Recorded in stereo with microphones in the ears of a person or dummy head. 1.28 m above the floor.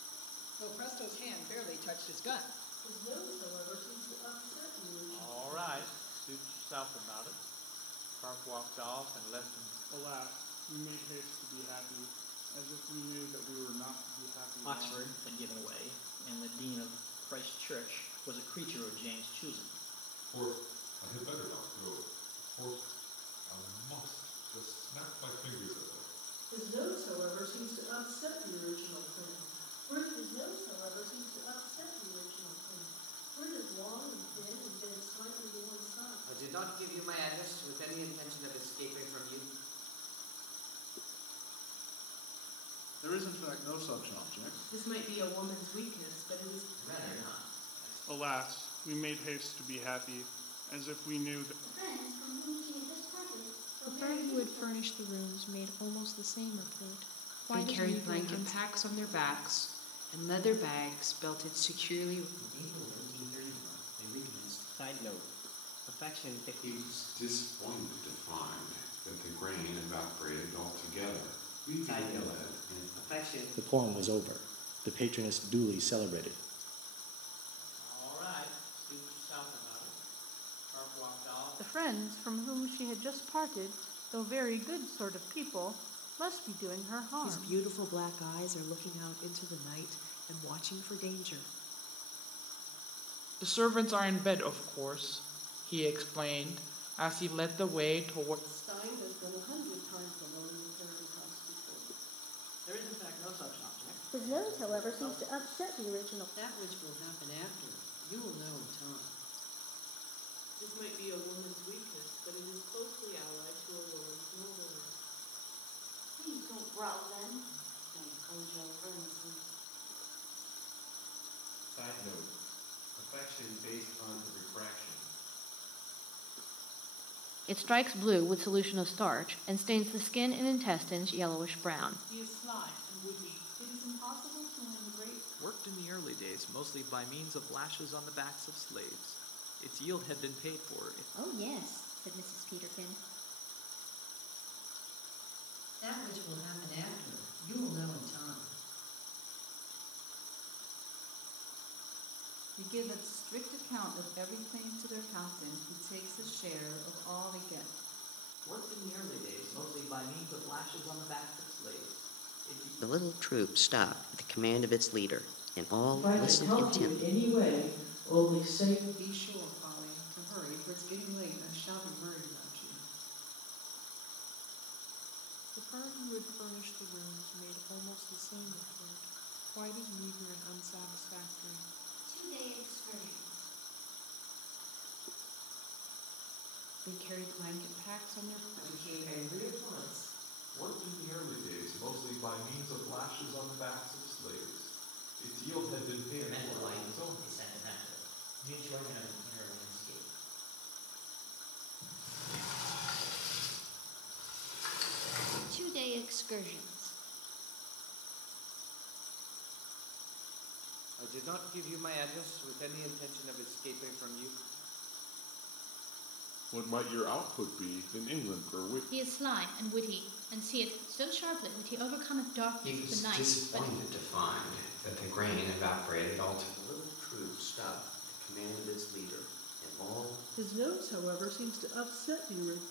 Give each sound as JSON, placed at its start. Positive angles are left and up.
{"t": 0.6, "sound": "a woman speaking", "side_deg": 45, "distance_m": 3.5}
{"t": 2.8, "sound": "a woman speaking", "side_deg": 45, "distance_m": 8.0}
{"t": 5.1, "sound": "a man speaking", "side_deg": -5, "distance_m": 2.0}
{"t": 9.9, "sound": "a man speaking", "side_deg": -20, "distance_m": 1.4}
{"t": 14.6, "sound": "a man speaking", "side_deg": 15, "distance_m": 1.6}
{"t": 20.3, "sound": "a man speaking", "side_deg": 70, "distance_m": 8.5}
{"t": 26.5, "sound": "a woman speaking", "side_deg": -50, "distance_m": 6.0}
{"t": 30.1, "sound": "a woman speaking", "side_deg": 45, "distance_m": 7.0}
{"t": 36.3, "sound": "a man speaking", "side_deg": -75, "distance_m": 3.5}
{"t": 43.0, "sound": "a man speaking", "side_deg": 90, "distance_m": 2.5}
{"t": 44.7, "sound": "a woman speaking", "side_deg": 75, "distance_m": 2.5}
{"t": 46.8, "sound": "a man speaking", "side_deg": -85, "distance_m": 5.0}
{"t": 48.1, "sound": "a man speaking", "side_deg": 0, "distance_m": 0.9}
{"t": 51.6, "sound": "a woman speaking", "side_deg": -60, "distance_m": 4.5}
{"t": 53.9, "sound": "a woman speaking", "side_deg": 55, "distance_m": 0.8}
{"t": 57.5, "sound": "a woman speaking", "side_deg": 60, "distance_m": 1.9}
{"t": 62.4, "sound": "a man speaking", "side_deg": -80, "distance_m": 7.0}
{"t": 64.7, "sound": "a man speaking", "side_deg": 30, "distance_m": 1.5}
{"t": 66.6, "sound": "a man speaking", "side_deg": 55, "distance_m": 4.0}
{"t": 71.8, "sound": "a man speaking", "side_deg": 55, "distance_m": 4.5}
{"t": 73.6, "sound": "a man speaking", "side_deg": -30, "distance_m": 0.7}
{"t": 77.8, "sound": "a man speaking", "side_deg": 85, "distance_m": 7.5}
{"t": 81.6, "sound": "a woman speaking", "side_deg": -10, "distance_m": 0.8}
{"t": 87.2, "sound": "a woman speaking", "side_deg": 65, "distance_m": 1.2}
{"t": 93.4, "sound": "a woman speaking", "side_deg": -5, "distance_m": 1.2}
{"t": 98.5, "sound": "a woman speaking", "side_deg": -45, "distance_m": 3.0}
{"t": 102.7, "sound": "a man speaking", "side_deg": 10, "distance_m": 3.5}
{"t": 104.1, "sound": "a woman speaking", "side_deg": 5, "distance_m": 1.0}
{"t": 106.4, "sound": "a woman speaking", "side_deg": 30, "distance_m": 2.0}
{"t": 110.6, "sound": "a woman speaking", "side_deg": 50, "distance_m": 3.0}
{"t": 116.2, "sound": "a woman speaking", "side_deg": -10, "distance_m": 4.0}
{"t": 121.7, "sound": "a man speaking", "side_deg": 45, "distance_m": 7.0}
{"t": 127.5, "sound": "a woman speaking", "side_deg": -10, "distance_m": 0.7}
{"t": 132.1, "sound": "a woman speaking", "side_deg": 35, "distance_m": 2.5}
{"t": 133.6, "sound": "a woman speaking", "side_deg": -15, "distance_m": 3.5}
{"t": 135.4, "sound": "a man speaking", "side_deg": 55, "distance_m": 0.8}
{"t": 141.1, "sound": "a woman speaking", "side_deg": -55, "distance_m": 1.1}
{"t": 145.8, "sound": "a woman speaking", "side_deg": 80, "distance_m": 6.5}
{"t": 152.6, "sound": "a woman speaking", "side_deg": -55, "distance_m": 1.9}
{"t": 158.4, "sound": "a man speaking", "side_deg": 20, "distance_m": 5.0}
{"t": 162.8, "sound": "a man speaking", "side_deg": 50, "distance_m": 0.7}
{"t": 165.9, "sound": "a woman speaking", "side_deg": 50, "distance_m": 5.0}
{"t": 168.8, "sound": "a woman speaking", "side_deg": -65, "distance_m": 3.5}
{"t": 175.6, "sound": "a woman speaking", "side_deg": 60, "distance_m": 1.7}
{"t": 182.1, "sound": "a woman speaking", "side_deg": -65, "distance_m": 9.5}
{"t": 186.8, "sound": "a woman speaking", "side_deg": -50, "distance_m": 1.8}
{"t": 188.6, "sound": "a woman speaking", "side_deg": -60, "distance_m": 8.5}
{"t": 190.5, "sound": "a man speaking", "side_deg": 40, "distance_m": 6.5}
{"t": 196.2, "sound": "a man speaking", "side_deg": -50, "distance_m": 9.5}
{"t": 201.8, "sound": "a sliding door", "side_deg": 85, "distance_m": 4.0}
{"t": 205.5, "sound": "a woman speaking", "side_deg": -50, "distance_m": 1.4}
{"t": 211.0, "sound": "a man speaking", "side_deg": -40, "distance_m": 1.5}
{"t": 216.5, "sound": "a man speaking", "side_deg": 30, "distance_m": 1.2}
{"t": 218.9, "sound": "a woman speaking", "side_deg": -50, "distance_m": 1.6}
{"t": 222.6, "sound": "a man speaking", "side_deg": 75, "distance_m": 7.0}
{"t": 226.6, "sound": "a man speaking", "side_deg": 70, "distance_m": 4.0}
{"t": 230.4, "sound": "a woman speaking", "side_deg": -50, "distance_m": 0.9}